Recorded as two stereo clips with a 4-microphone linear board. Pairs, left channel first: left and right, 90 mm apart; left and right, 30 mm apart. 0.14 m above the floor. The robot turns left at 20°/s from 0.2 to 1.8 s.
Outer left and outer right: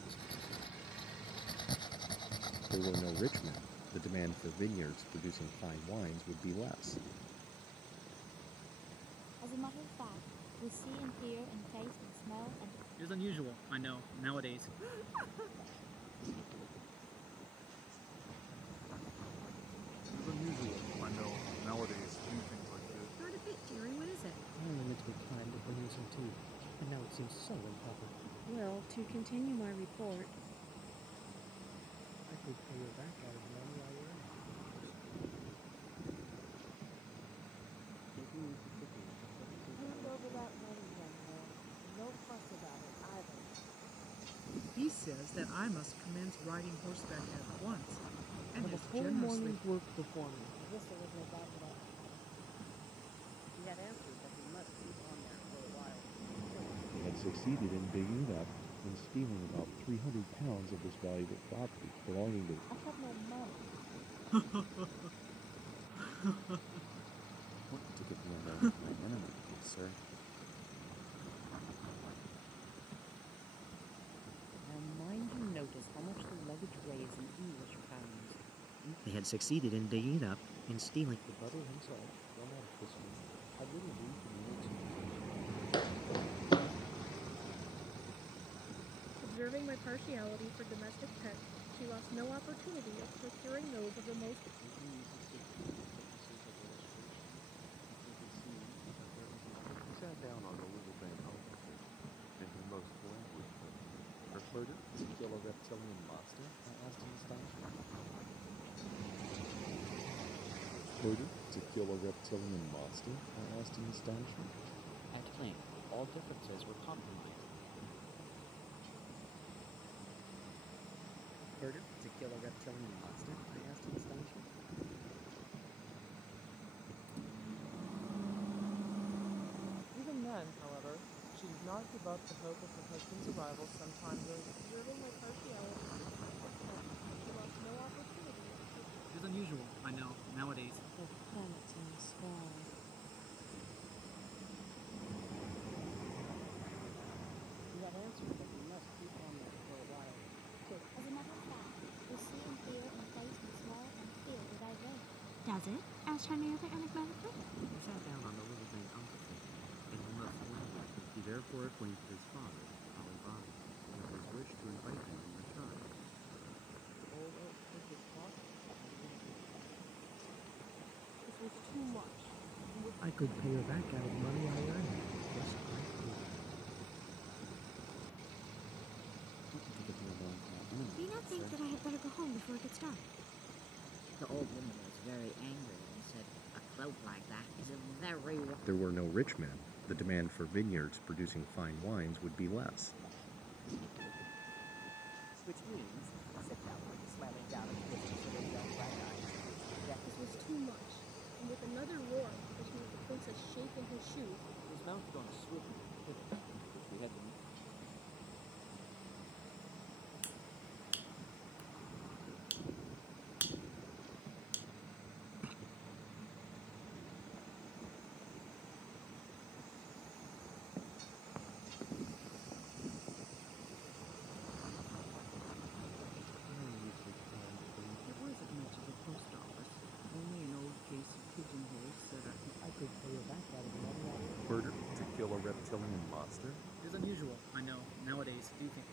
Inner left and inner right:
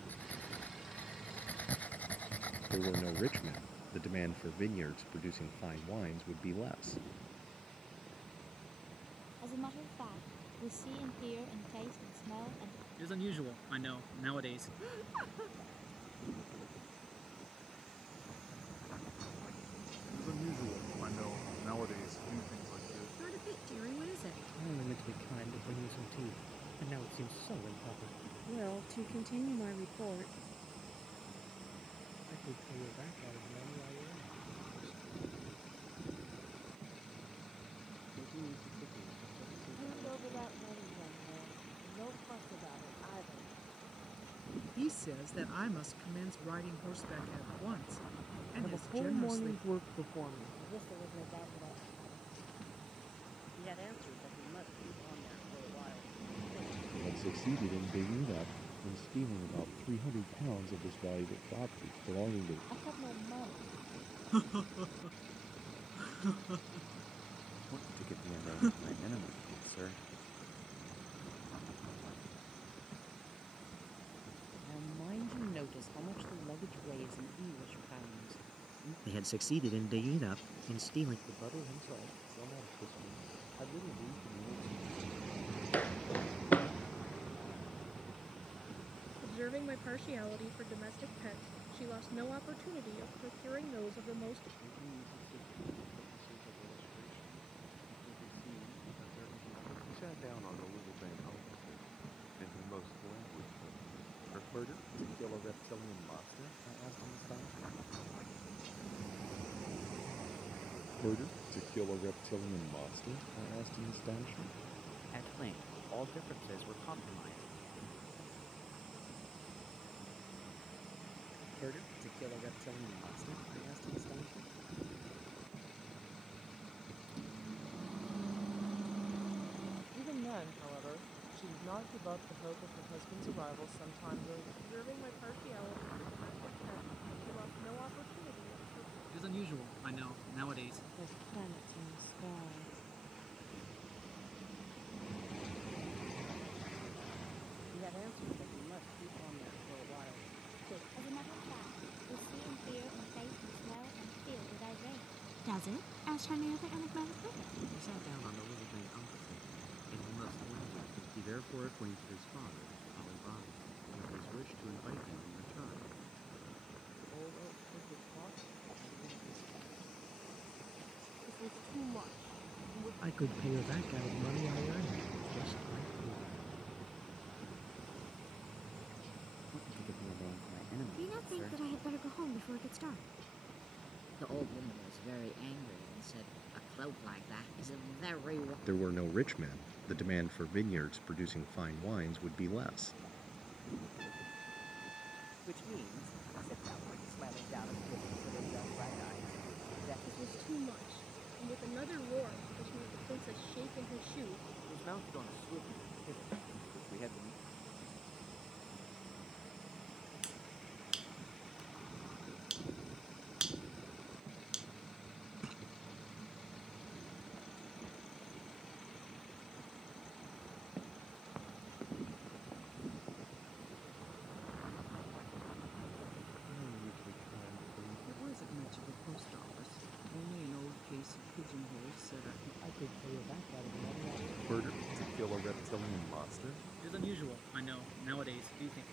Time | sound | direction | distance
0.1 | breathing | 90° left | ?
2.7 | a man speaking | 45° left (ahead or behind) | ?
9.4 | a woman speaking | 20° right (ahead or behind) | ?
13.0 | a man speaking | 15° right (ahead or behind) | ?
14.8 | laughter | 25° right (ahead or behind) | ?
20.1 | a man speaking | centre (ahead or behind) | ?
23.2 | a woman speaking | 5° left (ahead or behind) | ?
24.6 | a man speaking | 55° left (ahead or behind) | ?
28.5 | a woman speaking | 10° left (ahead or behind) | ?
32.3 | a man speaking | 25° right (ahead or behind) | ?
38.1 | a man speaking | 20° left (ahead or behind) | ?
39.8 | a woman speaking | 35° left (ahead or behind) | ?
44.8 | a woman speaking | 10° right (ahead or behind) | ?
48.5 | a woman speaking | 60° left (ahead or behind) | ?
50.6 | a man speaking | 40° left (ahead or behind) | ?
53.6 | a woman speaking | 30° left (ahead or behind) | ?
56.9 | a man speaking | 10° left (ahead or behind) | ?
62.7 | a woman speaking | 25° left (ahead or behind) | ?
64.3 | laughter | 10° right (ahead or behind) | ?
67.7 | a man speaking | 60° left (ahead or behind) | ?
74.6 | a woman speaking | 20° left (ahead or behind) | ?
79.0 | a man speaking | centre (ahead or behind) | ?
81.3 | a man speaking | 75° left (ahead or behind) | ?
85.7 | footsteps | 55° left (ahead or behind) | ?
89.2 | a woman speaking | 25° right (ahead or behind) | ?
94.6 | a man speaking | 65° left (ahead or behind) | ?
99.9 | a man speaking | 35° left (ahead or behind) | ?
104.5 | a man speaking | 60° left (ahead or behind) | ?
111.0 | a man speaking | 55° left (ahead or behind) | ?
115.1 | a man speaking | 80° left | ?
121.6 | a man speaking | 10° right (ahead or behind) | ?
127.1 | a microwave | 25° right (ahead or behind) | ?
129.9 | a woman speaking | 5° right (ahead or behind) | ?
134.5 | a woman speaking | 75° left (ahead or behind) | ?
139.1 | a man speaking | 20° right (ahead or behind) | ?
141.0 | a woman speaking | 55° left (ahead or behind) | ?
147.7 | a woman speaking | 65° right (ahead or behind) | ?
150.9 | a woman speaking | 50° left (ahead or behind) | ?
155.4 | a woman speaking | 10° right (ahead or behind) | ?
157.8 | a man speaking | 20° left (ahead or behind) | ?
161.2 | a man speaking | 30° right (ahead or behind) | ?
166.9 | a woman speaking | 35° left (ahead or behind) | ?
171.3 | a woman speaking | 75° right (ahead or behind) | ?
173.0 | a man speaking | 35° right (ahead or behind) | ?
179.5 | a man speaking | 75° left (ahead or behind) | ?
181.0 | a woman speaking | centre (ahead or behind) | ?
184.2 | a man speaking | 15° left (ahead or behind) | ?
188.7 | a man speaking | 25° left (ahead or behind) | ?
194.0 | a trumpet | 25° right (ahead or behind) | ?
195.5 | a man speaking | 30° left (ahead or behind) | ?
200.1 | a woman speaking | 45° right (ahead or behind) | ?
204.7 | a man speaking | 85° left | ?
206.3 | a snare drum | 45° right (ahead or behind) | ?
210.2 | a finger snap | 20° right (ahead or behind) | ?
215.4 | a splash | 20° right (ahead or behind) | ?
220.8 | footsteps | 40° right (ahead or behind) | ?
226.5 | a man speaking | 45° right (ahead or behind) | ?
228.1 | a woman speaking | 20° right (ahead or behind) | ?
232.6 | a man speaking | 10° left (ahead or behind) | ?
234.5 | a man speaking | centre (ahead or behind) | ?
236.8 | a man speaking | 40° right (ahead or behind) | ?